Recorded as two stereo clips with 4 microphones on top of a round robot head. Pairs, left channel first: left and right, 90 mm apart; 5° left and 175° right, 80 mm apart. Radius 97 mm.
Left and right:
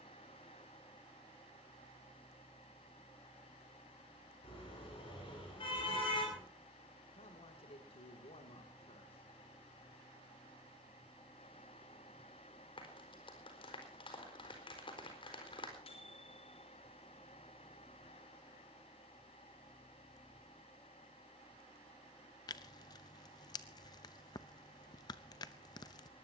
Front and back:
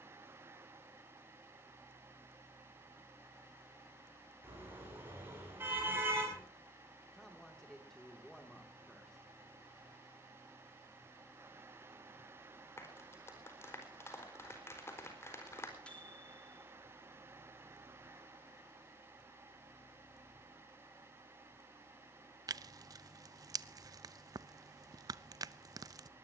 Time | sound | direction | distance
4.4 | a car horn | 120° left | 9 m
7.1 | a man speaking | 90° left | 2.5 m
12.8 | a clap | 60° left | 4.5 m
15.9 | a microwave | 80° left | 4 m
22.5 | tearing paper | 145° left | 0.7 m